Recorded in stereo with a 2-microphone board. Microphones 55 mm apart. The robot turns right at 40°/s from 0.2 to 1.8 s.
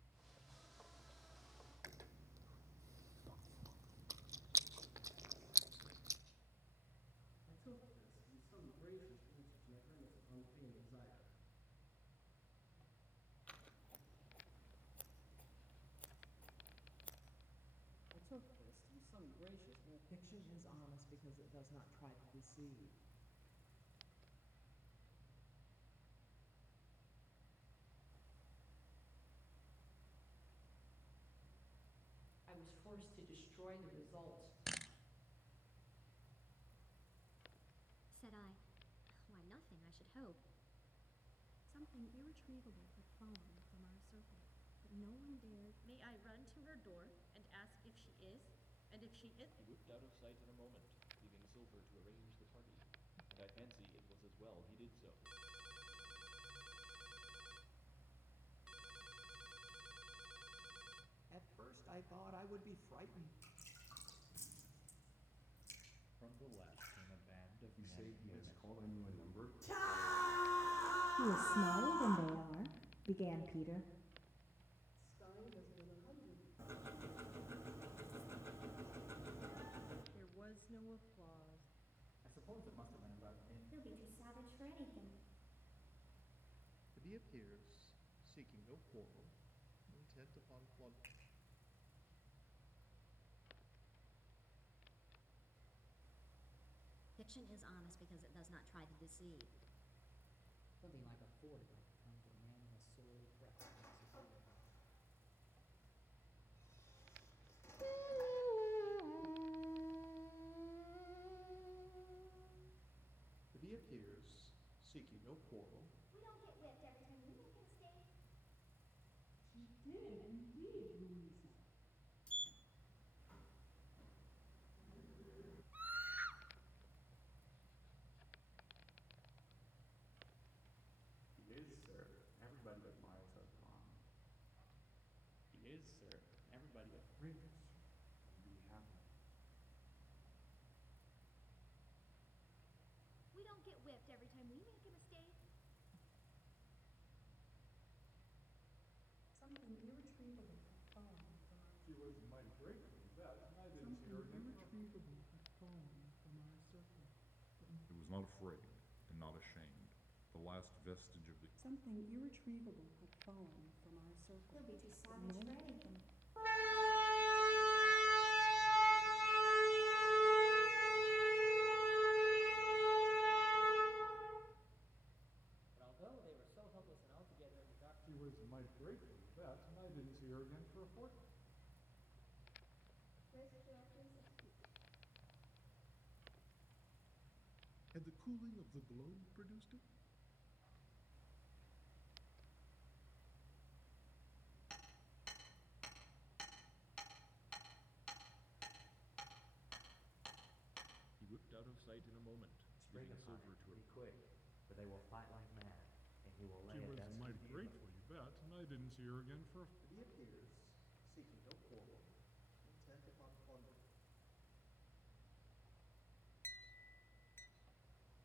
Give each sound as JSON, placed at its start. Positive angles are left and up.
{"t": 1.8, "sound": "chewing", "side_deg": -80, "distance_m": 0.8}
{"t": 7.5, "sound": "a man speaking", "side_deg": 65, "distance_m": 9.0}
{"t": 13.5, "sound": "scissors", "side_deg": 25, "distance_m": 1.3}
{"t": 18.1, "sound": "a man speaking", "side_deg": -55, "distance_m": 2.5}
{"t": 20.1, "sound": "a woman speaking", "side_deg": 50, "distance_m": 2.5}
{"t": 32.5, "sound": "a woman speaking", "side_deg": 30, "distance_m": 8.5}
{"t": 34.7, "sound": "a camera shutter", "side_deg": 5, "distance_m": 0.7}
{"t": 38.1, "sound": "a woman speaking", "side_deg": 20, "distance_m": 1.3}
{"t": 41.7, "sound": "a woman speaking", "side_deg": 5, "distance_m": 1.1}
{"t": 45.8, "sound": "a woman speaking", "side_deg": 0, "distance_m": 1.6}
{"t": 49.6, "sound": "a man speaking", "side_deg": -20, "distance_m": 3.5}
{"t": 55.2, "sound": "a ringtone", "side_deg": -15, "distance_m": 0.7}
{"t": 61.3, "sound": "a man speaking", "side_deg": -65, "distance_m": 3.0}
{"t": 63.4, "sound": "dripping", "side_deg": 50, "distance_m": 5.0}
{"t": 66.2, "sound": "a man speaking", "side_deg": 30, "distance_m": 3.0}
{"t": 67.8, "sound": "a man speaking", "side_deg": 70, "distance_m": 5.5}
{"t": 69.6, "sound": "a scream", "side_deg": 60, "distance_m": 8.0}
{"t": 71.2, "sound": "a woman speaking", "side_deg": 60, "distance_m": 2.0}
{"t": 75.0, "sound": "a woman speaking", "side_deg": 70, "distance_m": 8.0}
{"t": 76.6, "sound": "ticking", "side_deg": -55, "distance_m": 5.0}
{"t": 80.1, "sound": "a woman speaking", "side_deg": 35, "distance_m": 1.5}
{"t": 82.2, "sound": "a man speaking", "side_deg": -30, "distance_m": 9.0}
{"t": 83.7, "sound": "a woman speaking", "side_deg": -30, "distance_m": 10.0}
{"t": 87.0, "sound": "a man speaking", "side_deg": -20, "distance_m": 1.8}
{"t": 91.0, "sound": "a finger snap", "side_deg": -50, "distance_m": 8.0}
{"t": 97.2, "sound": "a woman speaking", "side_deg": 15, "distance_m": 1.8}
{"t": 100.8, "sound": "a man speaking", "side_deg": 55, "distance_m": 3.0}
{"t": 103.6, "sound": "a squeak", "side_deg": 60, "distance_m": 4.0}
{"t": 107.8, "sound": "singing", "side_deg": 55, "distance_m": 3.0}
{"t": 113.5, "sound": "a man speaking", "side_deg": 5, "distance_m": 4.0}
{"t": 116.1, "sound": "a woman speaking", "side_deg": 60, "distance_m": 9.5}
{"t": 119.4, "sound": "a woman speaking", "side_deg": 60, "distance_m": 7.5}
{"t": 122.3, "sound": "a sliding door", "side_deg": 20, "distance_m": 0.5}
{"t": 125.7, "sound": "a scream", "side_deg": -30, "distance_m": 1.4}
{"t": 131.4, "sound": "a man speaking", "side_deg": 80, "distance_m": 9.0}
{"t": 135.5, "sound": "a man speaking", "side_deg": 15, "distance_m": 3.0}
{"t": 137.2, "sound": "a man speaking", "side_deg": -5, "distance_m": 8.0}
{"t": 143.3, "sound": "a woman speaking", "side_deg": 30, "distance_m": 1.5}
{"t": 149.3, "sound": "a woman speaking", "side_deg": 60, "distance_m": 6.0}
{"t": 151.8, "sound": "a man speaking", "side_deg": 65, "distance_m": 7.5}
{"t": 153.8, "sound": "a woman speaking", "side_deg": -30, "distance_m": 1.7}
{"t": 157.9, "sound": "a man speaking", "side_deg": 40, "distance_m": 1.4}
{"t": 161.6, "sound": "a woman speaking", "side_deg": -50, "distance_m": 2.5}
{"t": 164.5, "sound": "a woman speaking", "side_deg": 50, "distance_m": 5.5}
{"t": 166.4, "sound": "a siren", "side_deg": -40, "distance_m": 5.0}
{"t": 175.8, "sound": "a man speaking", "side_deg": -35, "distance_m": 4.5}
{"t": 178.0, "sound": "a man speaking", "side_deg": 75, "distance_m": 4.5}
{"t": 183.3, "sound": "a woman speaking", "side_deg": 80, "distance_m": 7.0}
{"t": 187.9, "sound": "a man speaking", "side_deg": 0, "distance_m": 1.6}
{"t": 194.7, "sound": "hammering", "side_deg": 15, "distance_m": 7.0}
{"t": 201.2, "sound": "a man speaking", "side_deg": -30, "distance_m": 1.3}
{"t": 202.8, "sound": "a man speaking", "side_deg": 65, "distance_m": 5.5}
{"t": 206.7, "sound": "a man speaking", "side_deg": 0, "distance_m": 1.2}
{"t": 209.8, "sound": "a man speaking", "side_deg": 75, "distance_m": 7.5}
{"t": 216.4, "sound": "a clink", "side_deg": 50, "distance_m": 1.3}